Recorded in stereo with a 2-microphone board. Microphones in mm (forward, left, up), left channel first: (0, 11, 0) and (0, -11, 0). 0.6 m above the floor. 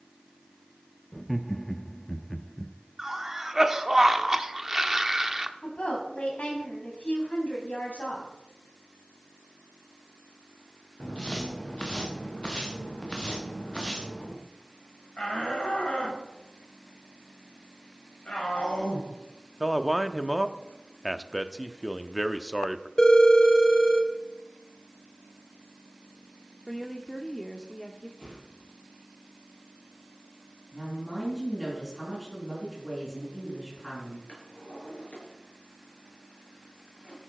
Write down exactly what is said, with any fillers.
A boat lay anchored a few hundred yards off. Shall I wind him up? Asked Betsy, feeling very sorry for... For nearly thirty years, we have given... Now mind you notice how much the luggage weighs in English pounds.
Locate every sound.
1.1 s laughter: 15° left (ahead or behind), 0.7 m
3.0 s a cough: 20° right (ahead or behind), 1.0 m
5.6 s a woman speaking: 75° left (ahead or behind), 5 m
11.0 s footsteps: 55° left (ahead or behind), 3 m; by 14.3 s 40° left (ahead or behind), 4.5 m
15.2 s a shout: 75° left (ahead or behind), 4 m
19.6 s a man speaking: 5° right (ahead or behind), 0.8 m
23.0 s a phone ringing: 30° left (ahead or behind), 1.8 m
26.7 s a woman speaking: 25° left (ahead or behind), 1.1 m
28.2 s a whoosh: 40° left (ahead or behind), 6.5 m
30.7 s a woman speaking: 20° left (ahead or behind), 5 m
34.3 s a drawer: 80° left, 6 m